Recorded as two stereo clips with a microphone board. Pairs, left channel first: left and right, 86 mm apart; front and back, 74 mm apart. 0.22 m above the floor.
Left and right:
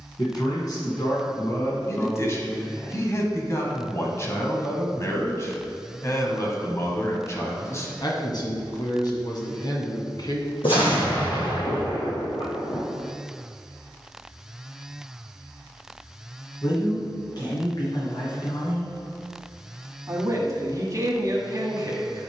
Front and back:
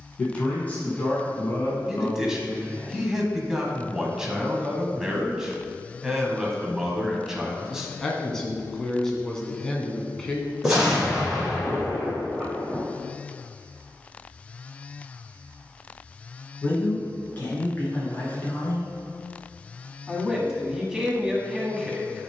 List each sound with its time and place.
0.2 s a man speaking: 70° left, 2.5 m; by 2.9 s 15° left, 2 m
1.9 s a man speaking: 105° left, 1.2 m
8.0 s a man speaking: 80° left, 1.5 m
10.6 s an explosion: 95° left, 2.5 m
16.6 s a man speaking: 65° left, 2.5 m
20.1 s a man speaking: 105° right, 1.6 m